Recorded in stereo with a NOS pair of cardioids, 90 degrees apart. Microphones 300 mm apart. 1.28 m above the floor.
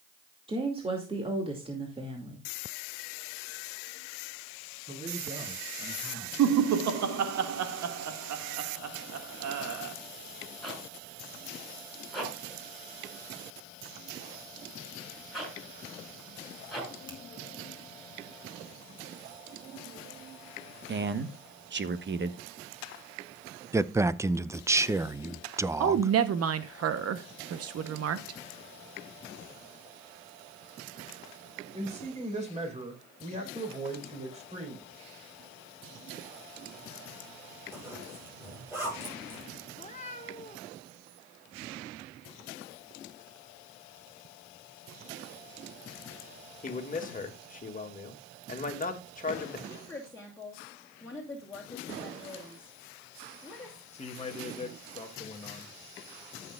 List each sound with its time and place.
0.5 s a woman speaking: 20° right, 2.5 m
4.9 s a man speaking: 30° right, 8 m
6.4 s laughter: 65° right, 2 m
10.6 s a zipper: straight ahead, 7 m
17.1 s a finger snap: 15° right, 3.5 m
20.8 s a man speaking: 40° right, 1.3 m
23.7 s a man speaking: 10° right, 0.5 m
25.8 s a woman speaking: 55° right, 1.0 m
31.7 s a man speaking: 20° right, 4.5 m
37.7 s a zipper: 5° right, 9.5 m
39.8 s a cat meowing: 25° left, 2.0 m
46.6 s a man speaking: 30° left, 2 m
49.7 s a woman speaking: 10° left, 2.5 m
53.9 s a man speaking: 20° left, 1.3 m